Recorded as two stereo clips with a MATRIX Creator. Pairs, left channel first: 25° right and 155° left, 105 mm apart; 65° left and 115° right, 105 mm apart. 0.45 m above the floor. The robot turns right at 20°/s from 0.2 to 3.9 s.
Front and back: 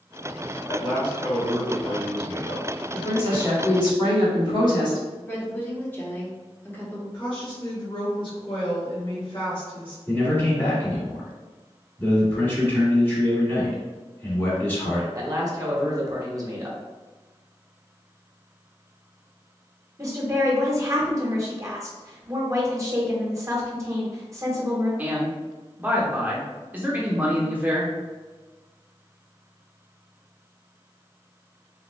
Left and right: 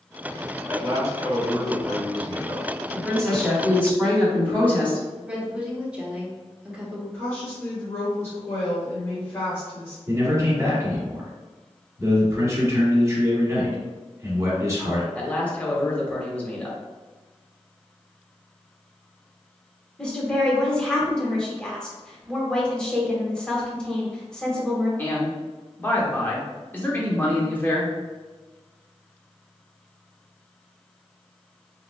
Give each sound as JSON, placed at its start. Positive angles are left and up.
{"t": 0.7, "sound": "a man speaking", "azimuth_deg": -60, "distance_m": 1.7}
{"t": 2.9, "sound": "a woman speaking", "azimuth_deg": -25, "distance_m": 1.8}
{"t": 5.3, "sound": "a woman speaking", "azimuth_deg": -50, "distance_m": 0.9}
{"t": 7.1, "sound": "a woman speaking", "azimuth_deg": 5, "distance_m": 1.7}
{"t": 10.1, "sound": "a man speaking", "azimuth_deg": -80, "distance_m": 1.4}
{"t": 15.2, "sound": "a man speaking", "azimuth_deg": 135, "distance_m": 0.9}
{"t": 20.0, "sound": "a woman speaking", "azimuth_deg": 140, "distance_m": 0.9}
{"t": 25.0, "sound": "a man speaking", "azimuth_deg": 110, "distance_m": 0.8}